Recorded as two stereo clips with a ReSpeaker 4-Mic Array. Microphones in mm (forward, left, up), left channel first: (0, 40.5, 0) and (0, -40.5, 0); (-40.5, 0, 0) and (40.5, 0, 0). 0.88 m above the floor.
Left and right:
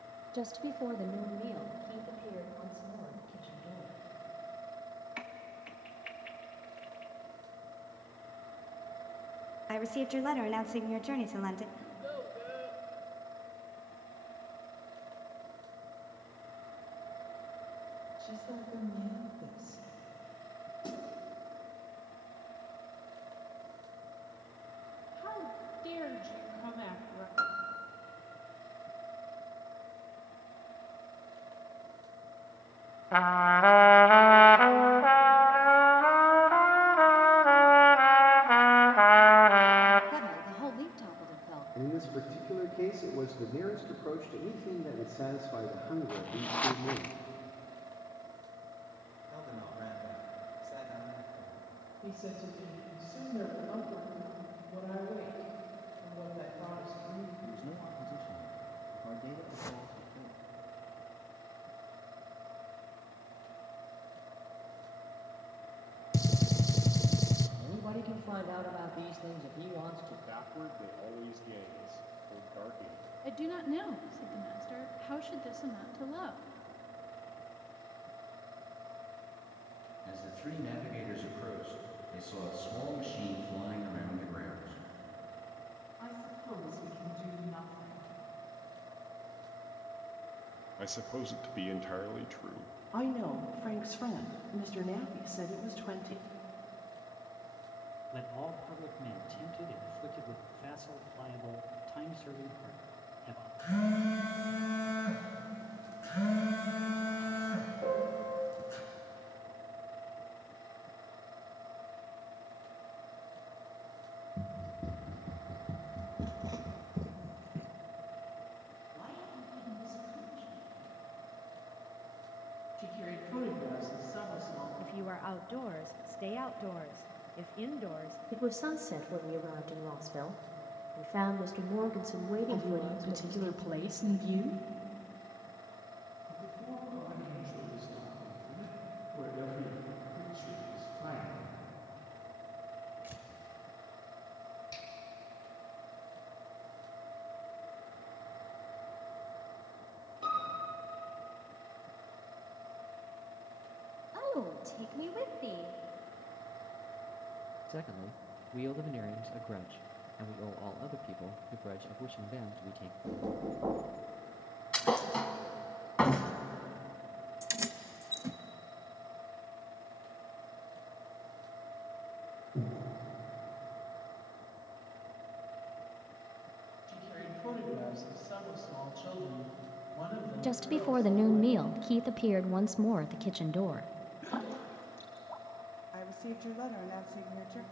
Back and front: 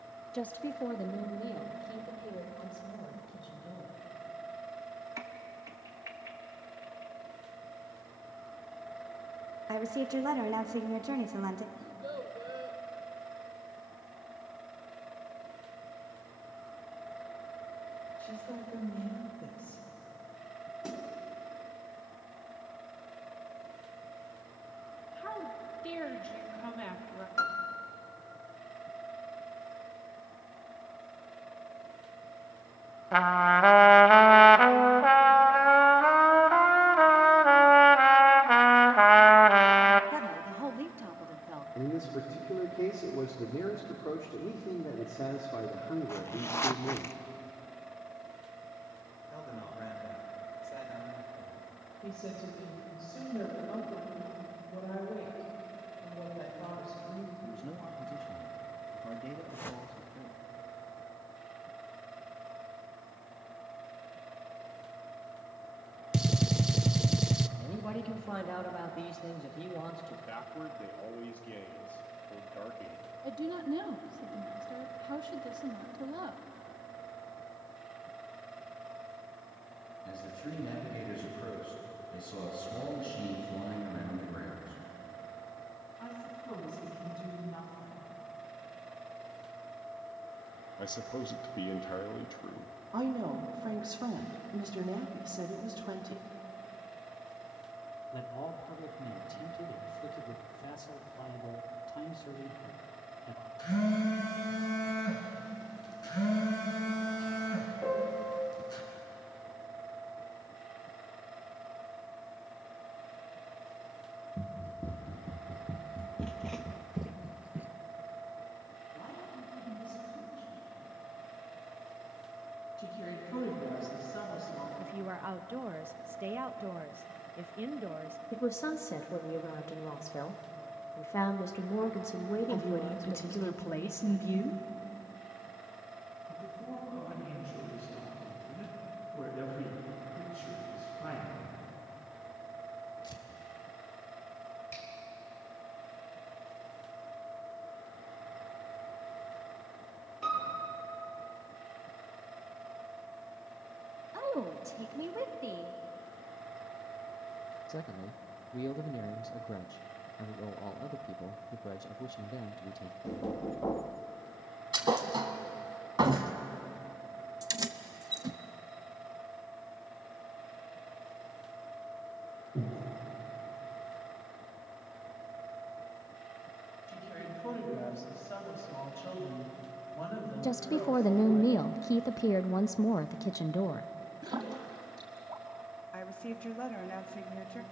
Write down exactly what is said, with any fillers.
Just before the noon meal, Keith appeared once more at the kitchen door. I received your letter announcing your journey to London. She's like a man this. How dared you come after us? And in this particular case, it was the nearest approach to anything that would satisfy the hunger of these two men. Elganol ran back, sat down in a corner. He said to me, soon there will upward come what I await, and what thy fathers dreamed. There's no opposition here. If our data are false, it fails. Anybody can find out about these things if he wants to. Backward they always gaze, or darking. I do not know, Senior Master. How should this amount to love? As the three navigators approached, they saw a small machine flying around the grounds. I suppose we can do nothing. I suppose it to be entirely true. I know Frank's friend, Mister Nappy, said it was twenty. Let all public men tempted and afflicted with facile, pliable, time-serving heart have to carry photographs of Summersmall. If you are outdoors, stay outdoors. If indoors... It was sunset when we arrived in Rossville. We found Mister Morganson waiting for us. Have you any particular place in view? The form of an angel is not infinite, where every picture is final. Oh, take me with thee. Secondly, we owe the Venerians a grudge, and we owe all other people the grudge of wishing them to be taken. She carried photographs of several small children. One of them. Just before the noon meal, Keith appeared once more at the kitchen door. I received your letter announcing your journey.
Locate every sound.
0.3 s a woman speaking: 100° right, 0.7 m; by 4.0 s 165° right, 5 m
5.2 s a crack: 20° right, 1.3 m
9.7 s a woman speaking: 5° right, 1.3 m
11.8 s a child speaking: 20° right, 1.7 m
18.2 s a woman speaking: 110° right, 3.5 m
20.8 s a snare drum: 85° left, 3 m
25.1 s a woman speaking: 105° left, 2 m
27.4 s a piano: 135° right, 1.1 m
33.1 s a trumpet: 100° left, 0.7 m
40.1 s a woman speaking: 65° left, 1.1 m
41.8 s a man speaking: 140° left, 1.6 m
46.1 s a zipper: 150° left, 0.6 m
49.3 s a man speaking: 125° right, 4 m
52.0 s a woman speaking: 145° left, 4.5 m
57.4 s a man speaking: 100° left, 1.5 m
59.5 s a whoosh: 125° left, 1.0 m
66.1 s a gunshot: 80° left, 0.6 m
67.6 s a man speaking: 100° right, 1.4 m
70.3 s a man speaking: 110° right, 1.7 m
73.2 s a woman speaking: 5° left, 1.6 m
80.0 s a man speaking: 165° left, 8.5 m
86.0 s a woman speaking: 155° left, 7 m
90.8 s a man speaking: straight behind, 0.9 m
92.9 s a woman speaking: 25° left, 1.6 m
98.1 s a man speaking: 165° left, 1.9 m
103.6 s a phone buzzing: 145° left, 4.5 m
107.8 s a piano: 90° right, 3 m
114.4 s running footsteps: 115° right, 2.5 m; by 117.7 s 45° right, 1.0 m
118.9 s a man speaking: 165° left, 9.5 m
122.8 s a woman speaking: 150° left, 8.5 m
124.8 s a woman speaking: 45° left, 0.8 m
128.3 s a woman speaking: 135° right, 1.5 m
132.5 s a woman speaking: 125° right, 1.6 m
136.3 s a man speaking: 115° right, 10 m
143.0 s tearing paper: 155° right, 2 m
144.7 s a finger snap: 120° left, 4.5 m
150.2 s a piano: 100° right, 6.5 m
154.1 s a woman speaking: 45° right, 1.5 m
157.7 s a man speaking: 160° left, 0.6 m
163.0 s knocking: 135° right, 0.7 m
164.7 s a thud: 10° left, 1.8 m
167.4 s keys jangling: 40° right, 0.7 m
172.6 s breathing: 150° left, 5.5 m
176.9 s a woman speaking: 125° left, 5 m
180.4 s a woman speaking: 175° right, 0.6 m
184.2 s a splash: 30° left, 3 m
185.9 s a woman speaking: 110° left, 1.4 m